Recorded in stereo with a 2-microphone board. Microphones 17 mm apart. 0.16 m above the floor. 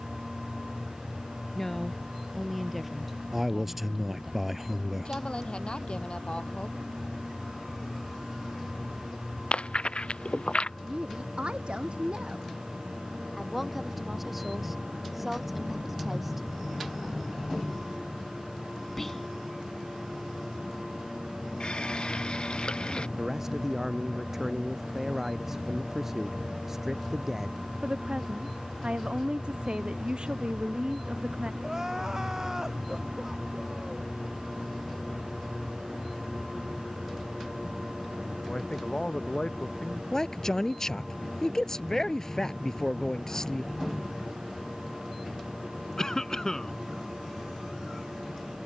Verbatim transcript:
No, only indifferent. I was tonight by hunger. Javelin had not given up all hope. Really, I don't know. Add one cup of tomato sauce, salt and pepper to taste. The rest of the army, returning with Clearidas from the pursuit, stripped the dead. For the present, I have only to say that you shall be relieved of the command. When I think of all the delightful things. Like Johnny Chuck, he gets very fat before going to sleep.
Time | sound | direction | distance
1.6 | a woman speaking | 25° left (ahead or behind) | ?
3.3 | a man speaking | 15° right (ahead or behind) | ?
5.0 | a woman speaking | 60° left (ahead or behind) | ?
9.5 | chewing | 85° left | ?
10.8 | a woman speaking | 75° right (ahead or behind) | ?
13.4 | a woman speaking | 10° right (ahead or behind) | ?
19.0 | whispering | 15° left (ahead or behind) | ?
21.6 | a running tap | 55° left (ahead or behind) | ?
23.2 | a man speaking | 20° right (ahead or behind) | ?
27.8 | a woman speaking | 65° right (ahead or behind) | ?
31.6 | crying | 30° right (ahead or behind) | ?
38.5 | a man speaking | 50° left (ahead or behind) | ?
40.1 | a man speaking | 30° left (ahead or behind) | ?
46.0 | a cough | 30° left (ahead or behind) | ?